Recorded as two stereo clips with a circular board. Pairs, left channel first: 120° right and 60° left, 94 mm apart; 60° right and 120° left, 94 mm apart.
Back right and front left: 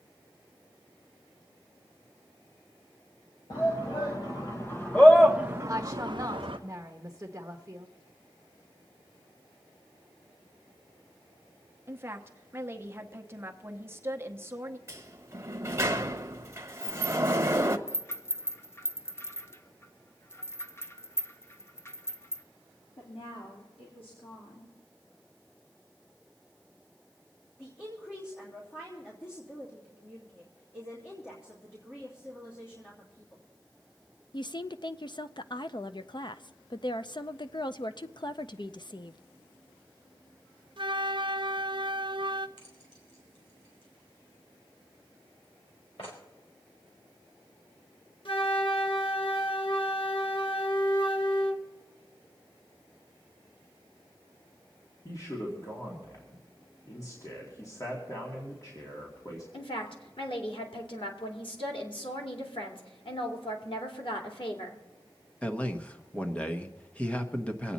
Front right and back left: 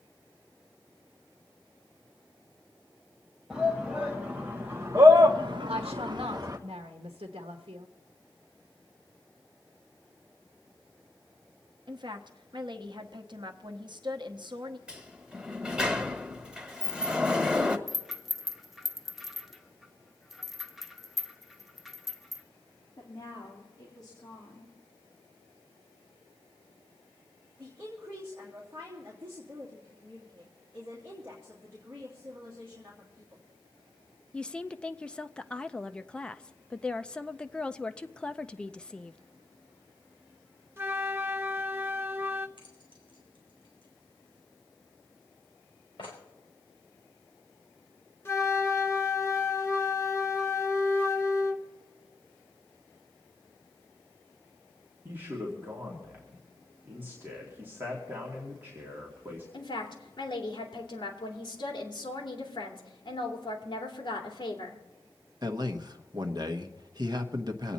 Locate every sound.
3.5 s a shout: 155° right, 1.8 m; by 6.6 s 75° left, 1.3 m
5.7 s a woman speaking: 125° left, 1.2 m
11.9 s a woman speaking: 120° left, 1.0 m
14.9 s a sliding door: 50° left, 1.0 m
17.9 s a rattle: 150° right, 0.8 m
23.0 s a woman speaking: 105° right, 2.5 m
27.6 s a woman speaking: 175° right, 3 m
34.3 s a woman speaking: 140° right, 0.6 m
40.8 s a flute: 60° left, 0.7 m
42.6 s keys jangling: 95° right, 4.5 m
48.2 s a flute: 120° right, 1.1 m
55.0 s a man speaking: 170° right, 2.5 m
59.5 s a woman speaking: 100° right, 2.5 m
65.4 s a man speaking: 165° left, 1.2 m